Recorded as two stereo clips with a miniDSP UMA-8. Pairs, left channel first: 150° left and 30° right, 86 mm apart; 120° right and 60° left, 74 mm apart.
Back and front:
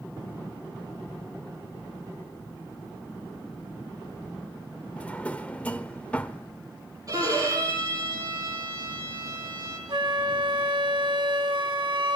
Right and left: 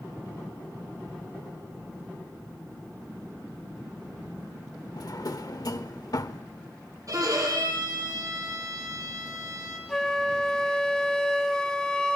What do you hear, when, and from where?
5.0 s a drawer: 140° right, 0.7 m
7.1 s a violin: 20° left, 6 m
9.9 s a flute: 40° right, 1.7 m